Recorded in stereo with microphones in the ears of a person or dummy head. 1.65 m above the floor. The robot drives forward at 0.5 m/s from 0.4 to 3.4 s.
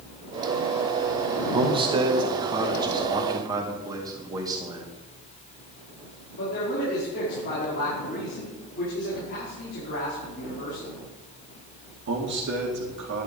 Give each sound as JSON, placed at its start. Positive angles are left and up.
{"t": 1.5, "sound": "a man speaking", "side_deg": -30, "distance_m": 1.4}
{"t": 6.4, "sound": "a man speaking", "side_deg": 50, "distance_m": 4.5}
{"t": 12.1, "sound": "a man speaking", "side_deg": -55, "distance_m": 2.0}